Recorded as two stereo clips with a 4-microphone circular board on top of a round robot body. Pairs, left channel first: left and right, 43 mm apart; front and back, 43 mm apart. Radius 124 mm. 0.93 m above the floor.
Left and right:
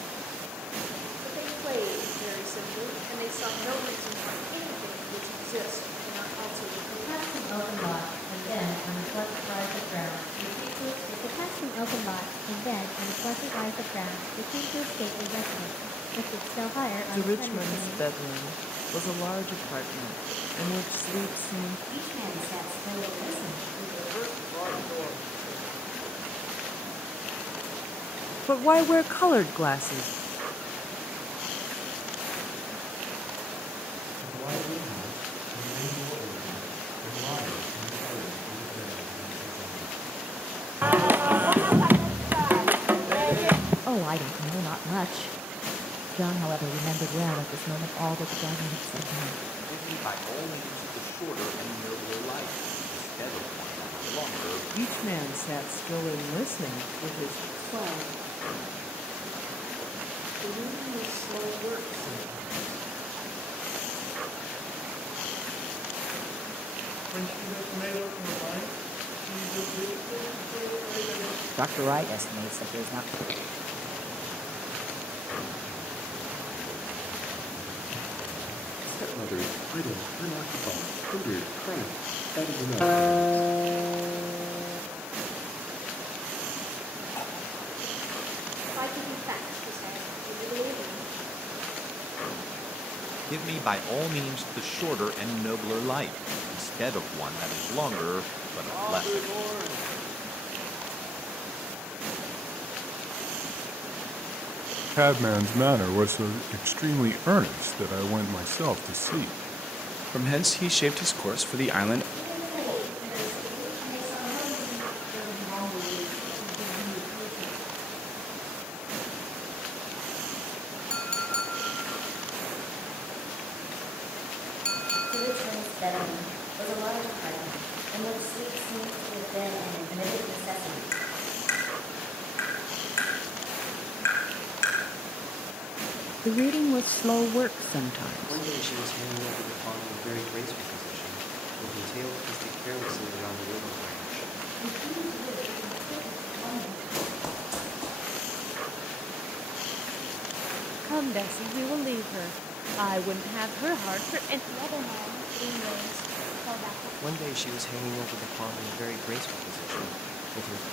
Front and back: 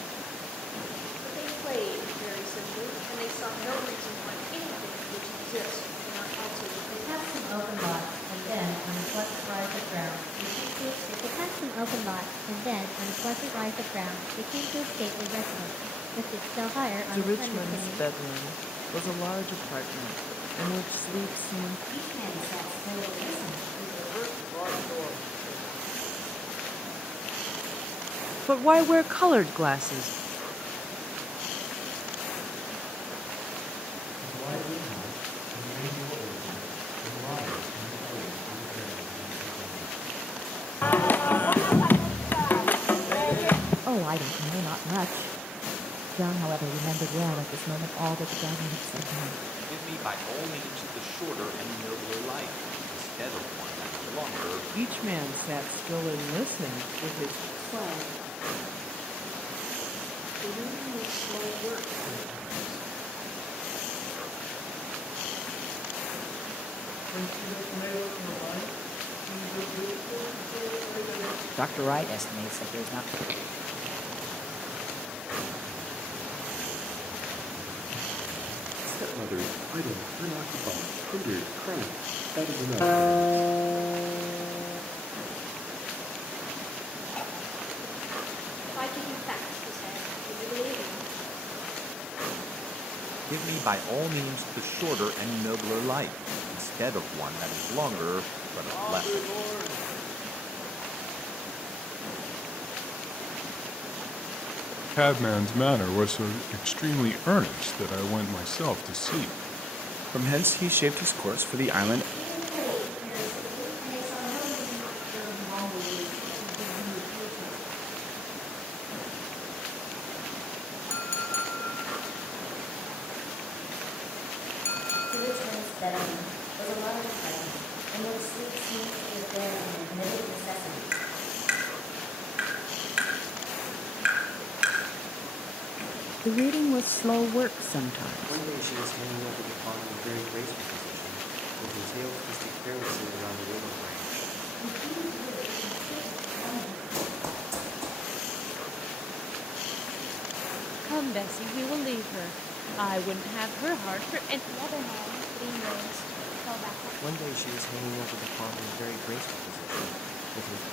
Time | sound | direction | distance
1.2 | a woman speaking | 65° right | 4 m
6.9 | a woman speaking | 140° left | 5.5 m
11.2 | a woman speaking | 120° left | 1.7 m
17.1 | a woman speaking | 45° left | 0.9 m
21.9 | a woman speaking | 50° right | 7 m
24.1 | a man speaking | 55° left | 4 m
28.5 | a woman speaking | 110° left | 0.6 m
34.2 | a man speaking | 75° right | 6.5 m
40.8 | singing | 45° right | 1.0 m
43.9 | a woman speaking | 170° right | 1.1 m
49.7 | a man speaking | 100° left | 3.5 m
54.7 | a woman speaking | 125° left | 1.2 m
57.6 | a woman speaking | 100° right | 3 m
60.4 | a woman speaking | 100° right | 3.5 m
67.1 | a woman speaking | 10° left | 6 m
71.6 | a man speaking | 80° right | 1.2 m
73.1 | breathing | 140° left | 7 m
78.8 | a man speaking | 145° left | 3 m
82.8 | a guitar | 20° left | 6.5 m
87.2 | cutlery clinking | 65° left | 2.5 m
88.7 | a woman speaking | 80° right | 4 m
93.3 | a man speaking | 175° right | 0.8 m
98.7 | a man speaking | 45° right | 2.5 m
105.0 | a man speaking | 75° right | 0.6 m
110.1 | a man speaking | straight behind | 1.1 m
112.1 | a woman speaking | 100° right | 9 m
115.1 | a woman speaking | 175° left | 9 m
120.9 | a clink | 25° left | 3 m
125.1 | a woman speaking | 40° right | 7.5 m
130.9 | tapping | 115° left | 5 m
136.2 | a woman speaking | 40° left | 0.9 m
138.3 | a man speaking | 165° left | 3 m
144.6 | a woman speaking | 30° right | 7 m
146.9 | running footsteps | 170° right | 3 m
150.8 | a woman speaking | 70° right | 0.6 m
154.5 | a woman speaking | 85° right | 2 m
157.0 | a man speaking | straight ahead | 0.8 m